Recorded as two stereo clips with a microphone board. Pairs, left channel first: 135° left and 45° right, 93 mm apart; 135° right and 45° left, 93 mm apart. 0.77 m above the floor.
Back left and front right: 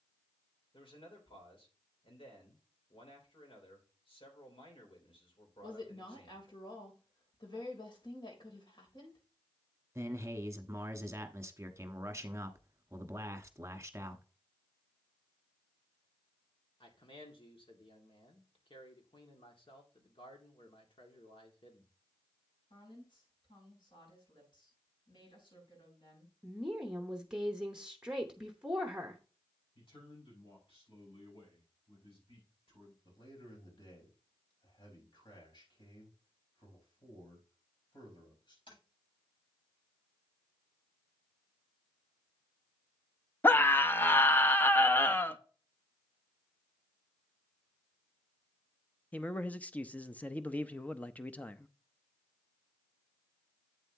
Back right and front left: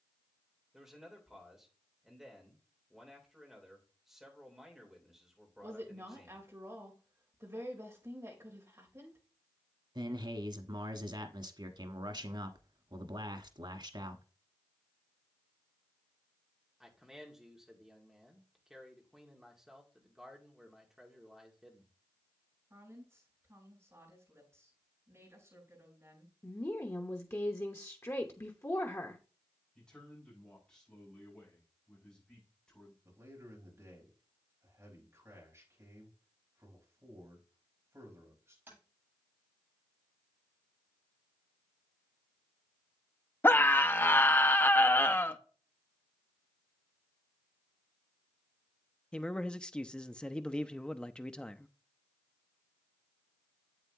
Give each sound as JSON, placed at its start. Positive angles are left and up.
{"t": 0.7, "sound": "a man speaking", "azimuth_deg": 130, "distance_m": 3.5}
{"t": 5.6, "sound": "a woman speaking", "azimuth_deg": 105, "distance_m": 3.0}
{"t": 9.9, "sound": "a man speaking", "azimuth_deg": 15, "distance_m": 1.2}
{"t": 16.8, "sound": "a man speaking", "azimuth_deg": 130, "distance_m": 2.0}
{"t": 22.7, "sound": "a woman speaking", "azimuth_deg": 105, "distance_m": 7.5}
{"t": 26.4, "sound": "a woman speaking", "azimuth_deg": -115, "distance_m": 0.9}
{"t": 29.8, "sound": "a man speaking", "azimuth_deg": 145, "distance_m": 4.5}
{"t": 33.0, "sound": "a man speaking", "azimuth_deg": 105, "distance_m": 4.5}
{"t": 38.7, "sound": "tapping", "azimuth_deg": 115, "distance_m": 7.5}
{"t": 43.4, "sound": "a scream", "azimuth_deg": 180, "distance_m": 0.7}
{"t": 49.1, "sound": "a man speaking", "azimuth_deg": 170, "distance_m": 0.5}